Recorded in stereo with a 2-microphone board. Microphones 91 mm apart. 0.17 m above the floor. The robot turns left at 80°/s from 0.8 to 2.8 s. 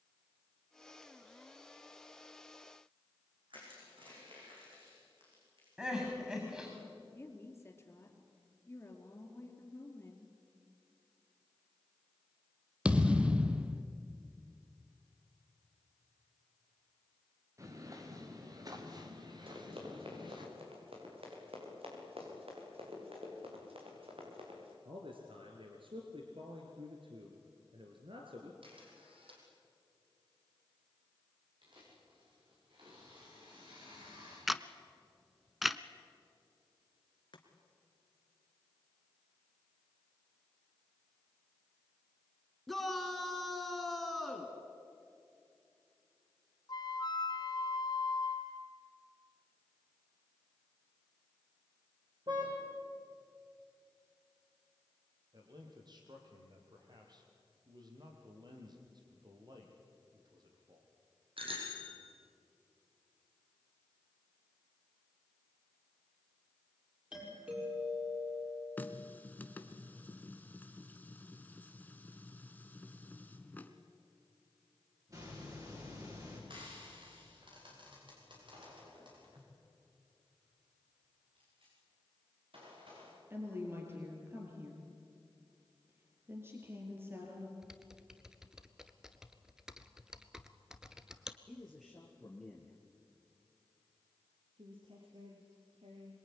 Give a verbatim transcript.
Really? said Trot. You're a long way from home then. All this time, they were swiftly falling through the tube, and it was not so easy. Goal! At length it struck him that perhaps it was not the lenses, but the light which was at fault. Emily, my dear, come here. Then she came and sat on the. It is a shop for men. She was tetraed, carrying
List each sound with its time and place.
3.5 s crushing: 60° right (ahead or behind), 9 m
5.8 s crying: 10° right (ahead or behind), 7.5 m
7.2 s a woman speaking: 25° left (ahead or behind), 3.5 m
12.8 s a thud: 10° right (ahead or behind), 1.2 m
17.6 s footsteps: 35° right (ahead or behind), 4.5 m; by 20.5 s 55° right (ahead or behind), 5 m
19.5 s running footsteps: 75° right (ahead or behind), 8 m
24.9 s a man speaking: 65° right (ahead or behind), 2.5 m
28.6 s a camera shutter: 75° right (ahead or behind), 5.5 m
31.6 s tearing paper: 60° right (ahead or behind), 9.5 m
34.5 s a camera shutter: centre (ahead or behind), 0.7 m
37.3 s chopping: 60° left (ahead or behind), 2.5 m
42.7 s a shout: centre (ahead or behind), 1.9 m
46.7 s a flute: 50° left (ahead or behind), 1.8 m
52.3 s a car horn: 55° right (ahead or behind), 6 m
55.3 s a man speaking: 50° right (ahead or behind), 5 m
61.4 s a bicycle bell: 70° right (ahead or behind), 5.5 m
67.1 s a doorbell: 15° right (ahead or behind), 7 m
68.8 s a running tap: 20° left (ahead or behind), 1.4 m
75.1 s a hiss: 40° right (ahead or behind), 9.5 m
76.5 s frying: 60° right (ahead or behind), 7.5 m
78.5 s a gunshot: 70° right (ahead or behind), 8 m
83.3 s a woman speaking: 25° right (ahead or behind), 4.5 m
87.6 s typing on a keyboard: 5° right (ahead or behind), 1.1 m
91.5 s a man speaking: centre (ahead or behind), 3 m
94.6 s a woman speaking: 75° right (ahead or behind), 4 m